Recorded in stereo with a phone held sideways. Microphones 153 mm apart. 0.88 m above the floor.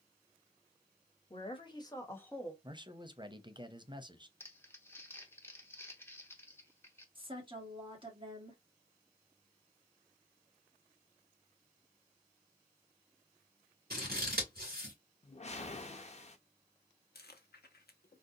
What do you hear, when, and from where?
1.3 s a woman speaking: 40° left (ahead or behind), 1.3 m; by 2.5 s centre (ahead or behind), 1.0 m
2.6 s a man speaking: 30° right (ahead or behind), 0.5 m
4.4 s crumpling: 15° left (ahead or behind), 0.6 m
7.2 s a woman speaking: 30° right (ahead or behind), 1.4 m
13.9 s scissors: 70° right (ahead or behind), 2 m
15.2 s a whoosh: 45° left (ahead or behind), 0.6 m
17.1 s chewing: 80° left, 0.6 m